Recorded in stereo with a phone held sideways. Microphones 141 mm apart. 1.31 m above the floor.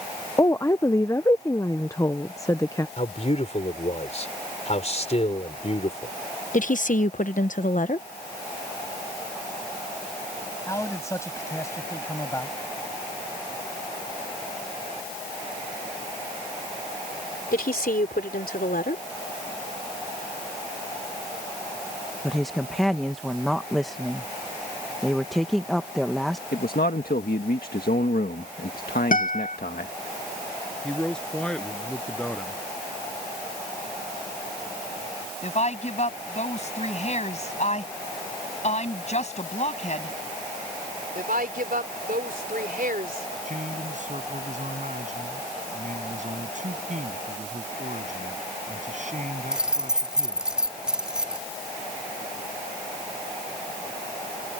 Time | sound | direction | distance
0.4 | a woman speaking | 20° left (ahead or behind) | ?
3.0 | a man speaking | 45° left (ahead or behind) | ?
6.5 | a woman speaking | 60° left (ahead or behind) | ?
10.7 | a man speaking | 20° left (ahead or behind) | ?
17.5 | a woman speaking | 80° left | ?
22.2 | a woman speaking | centre (ahead or behind) | ?
26.5 | a man speaking | 80° left | ?
29.1 | a guitar | 60° left (ahead or behind) | ?
30.8 | a man speaking | 5° left (ahead or behind) | ?
35.4 | a woman speaking | 50° left (ahead or behind) | ?
41.1 | a woman speaking | 75° right (ahead or behind) | ?
43.5 | a man speaking | 55° right (ahead or behind) | ?
49.5 | keys jangling | 5° right (ahead or behind) | ?